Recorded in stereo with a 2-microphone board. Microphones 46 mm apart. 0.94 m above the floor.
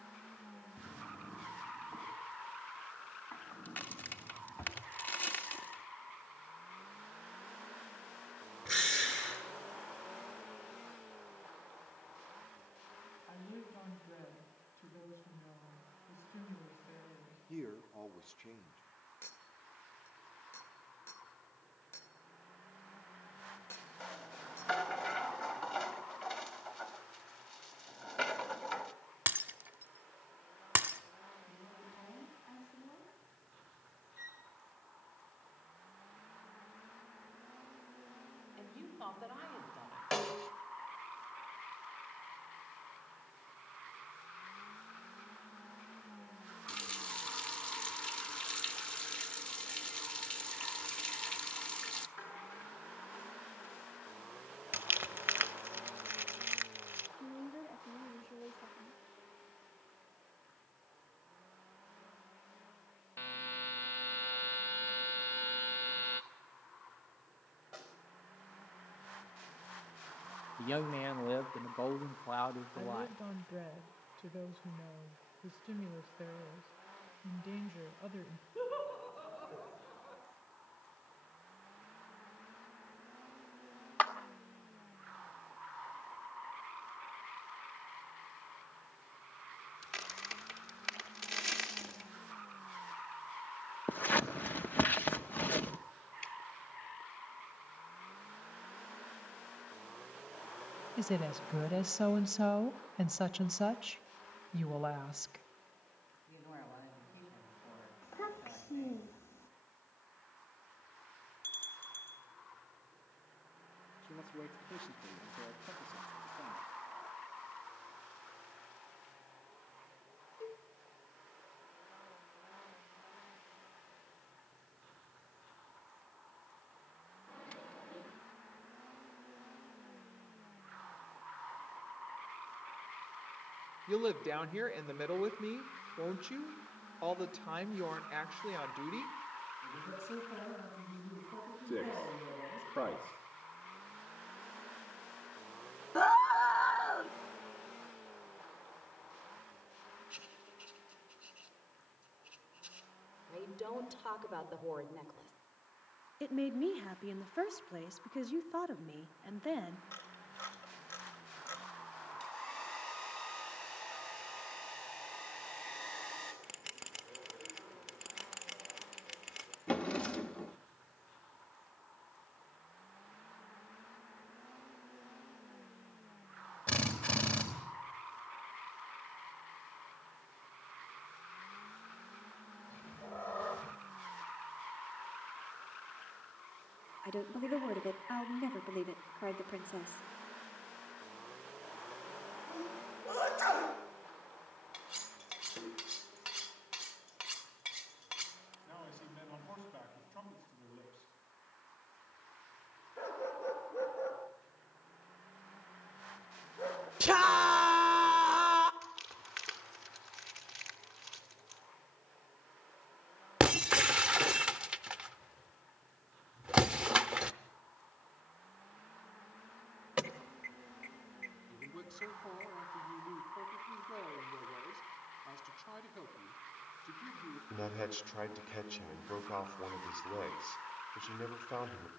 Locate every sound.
0.8 s a drawer: 70° left (ahead or behind), 3 m
3.6 s a crack: 45° left (ahead or behind), 2 m
8.7 s a drill: 5° left (ahead or behind), 6.5 m
13.3 s a woman speaking: 80° left, 5.5 m
17.5 s a man speaking: 10° left (ahead or behind), 1.2 m
19.2 s a clink: 65° left (ahead or behind), 2 m
24.0 s a rattle: 15° left (ahead or behind), 1.6 m
29.3 s breaking glass: 50° right (ahead or behind), 0.8 m
31.5 s a woman speaking: 70° left (ahead or behind), 6.5 m
34.2 s a violin: 45° right (ahead or behind), 1.0 m
38.6 s a woman speaking: 15° left (ahead or behind), 4 m
40.1 s a snare drum: 5° left (ahead or behind), 1.5 m
46.7 s a running tap: 20° left (ahead or behind), 1.0 m
52.2 s a rattle: 60° left (ahead or behind), 4.5 m
54.7 s crumpling: 50° right (ahead or behind), 0.6 m
57.2 s a woman speaking: 5° left (ahead or behind), 1.0 m
63.2 s a buzzer: 65° left (ahead or behind), 0.8 m
67.7 s a snare drum: 5° right (ahead or behind), 4.5 m
70.6 s a man speaking: 45° left (ahead or behind), 0.6 m
72.8 s a woman speaking: 5° right (ahead or behind), 0.9 m
78.5 s laughter: 20° left (ahead or behind), 3 m
84.0 s a clap: 35° left (ahead or behind), 1.4 m
89.8 s a crack: 5° left (ahead or behind), 2.5 m
93.9 s scissors: 45° left (ahead or behind), 0.7 m
96.2 s dripping: 25° left (ahead or behind), 0.9 m
101.0 s a woman speaking: 5° right (ahead or behind), 0.9 m
106.3 s a man speaking: 60° left (ahead or behind), 7 m
108.0 s a child speaking: 85° left, 1.3 m
111.4 s a bell: 70° left (ahead or behind), 2.0 m
114.0 s a man speaking: 20° left (ahead or behind), 1.3 m
120.4 s a cowbell: 70° left (ahead or behind), 1.1 m
127.3 s a microwave: 25° left (ahead or behind), 1.3 m
133.9 s a woman speaking: 20° right (ahead or behind), 0.8 m
139.6 s a man speaking: 75° left (ahead or behind), 8 m
141.7 s a man speaking: 35° left (ahead or behind), 2.0 m
145.9 s a scream: 25° left (ahead or behind), 0.6 m
150.1 s writing: 25° right (ahead or behind), 3 m
153.3 s a woman speaking: 5° right (ahead or behind), 3 m
156.2 s a woman speaking: 5° right (ahead or behind), 0.8 m
159.9 s a camera shutter: 65° left (ahead or behind), 1.8 m
162.2 s a hair dryer: 30° left (ahead or behind), 7.5 m
166.4 s a bell: 10° right (ahead or behind), 1.4 m
169.7 s a drawer: 25° left (ahead or behind), 0.7 m
176.7 s a drill: 30° left (ahead or behind), 3.5 m
182.7 s a cat meowing: 45° left (ahead or behind), 1.1 m
187.0 s a woman speaking: 45° left (ahead or behind), 1.4 m
192.5 s a sneeze: 80° left, 5 m
194.7 s cutlery clinking: 15° right (ahead or behind), 3 m
198.7 s a man speaking: 25° left (ahead or behind), 6.5 m
203.0 s a dog barking: 70° left (ahead or behind), 4.5 m
207.0 s a scream: 20° right (ahead or behind), 0.9 m
208.8 s crumpling: centre (ahead or behind), 2 m
213.4 s breaking glass: 20° right (ahead or behind), 0.6 m
220.0 s an alarm: 25° right (ahead or behind), 1.2 m
221.5 s a man speaking: 15° left (ahead or behind), 1.9 m
227.5 s a man speaking: 25° left (ahead or behind), 1.8 m